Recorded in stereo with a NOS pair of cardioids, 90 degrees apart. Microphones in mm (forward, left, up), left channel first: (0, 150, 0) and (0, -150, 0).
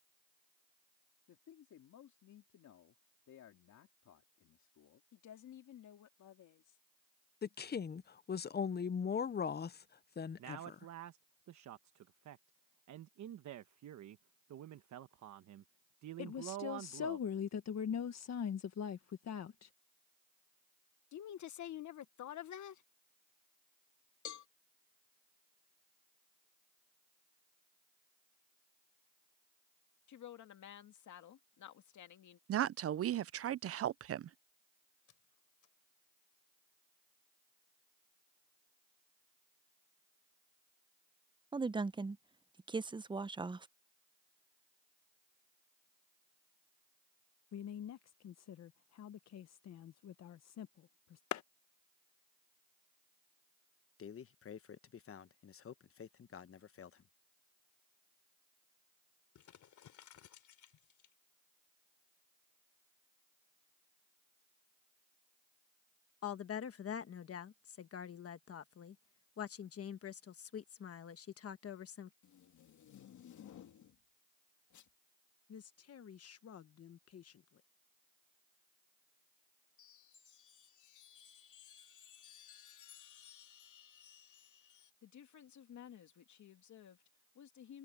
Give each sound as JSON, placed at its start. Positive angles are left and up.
{"t": 1.3, "sound": "a man speaking", "azimuth_deg": 65}
{"t": 5.1, "sound": "a woman speaking", "azimuth_deg": 70}
{"t": 7.4, "sound": "a woman speaking", "azimuth_deg": 30}
{"t": 10.4, "sound": "a man speaking", "azimuth_deg": -65}
{"t": 16.2, "sound": "a woman speaking", "azimuth_deg": 55}
{"t": 21.1, "sound": "a woman speaking", "azimuth_deg": 65}
{"t": 24.2, "sound": "a cowbell", "azimuth_deg": 65}
{"t": 30.1, "sound": "a woman speaking", "azimuth_deg": 65}
{"t": 32.5, "sound": "a woman speaking", "azimuth_deg": -50}
{"t": 35.1, "sound": "a squeak", "azimuth_deg": 70}
{"t": 41.5, "sound": "a woman speaking", "azimuth_deg": -15}
{"t": 47.5, "sound": "a man speaking", "azimuth_deg": 60}
{"t": 51.3, "sound": "a clap", "azimuth_deg": 65}
{"t": 54.0, "sound": "a man speaking", "azimuth_deg": 45}
{"t": 59.4, "sound": "crumpling", "azimuth_deg": 70}
{"t": 66.2, "sound": "a woman speaking", "azimuth_deg": 50}
{"t": 72.2, "sound": "tape being pulled", "azimuth_deg": 65}
{"t": 75.5, "sound": "a woman speaking", "azimuth_deg": 50}
{"t": 79.8, "sound": "a chime", "azimuth_deg": 70}
{"t": 85.0, "sound": "a woman speaking", "azimuth_deg": 65}